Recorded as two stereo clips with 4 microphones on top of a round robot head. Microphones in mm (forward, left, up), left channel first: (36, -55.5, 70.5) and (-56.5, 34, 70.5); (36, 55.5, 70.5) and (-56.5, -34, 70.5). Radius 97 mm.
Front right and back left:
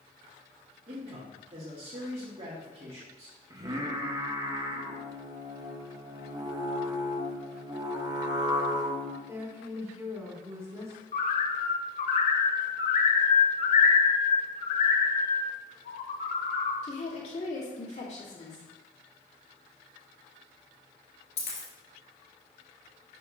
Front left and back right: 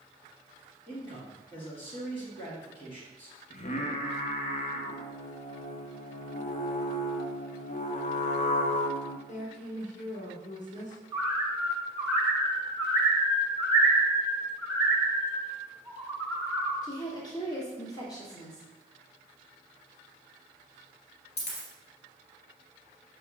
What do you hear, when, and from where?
0.9 s a man speaking: 90° left, 1.9 m
3.5 s singing: 75° left, 0.9 m
9.3 s a woman speaking: 65° left, 1.8 m
11.1 s a bird: 60° right, 1.1 m
16.8 s a woman speaking: 15° right, 2.5 m
21.4 s a dropped coin: straight ahead, 1.7 m